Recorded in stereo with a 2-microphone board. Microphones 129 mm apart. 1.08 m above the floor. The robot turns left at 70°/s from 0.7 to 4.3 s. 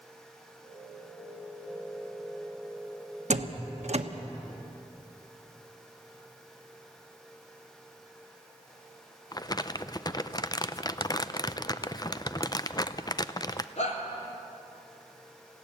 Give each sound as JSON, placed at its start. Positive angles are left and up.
{"t": 3.3, "sound": "a door slam", "side_deg": -70, "distance_m": 1.1}
{"t": 9.3, "sound": "crumpling", "side_deg": 35, "distance_m": 0.5}
{"t": 13.8, "sound": "a shout", "side_deg": 70, "distance_m": 4.0}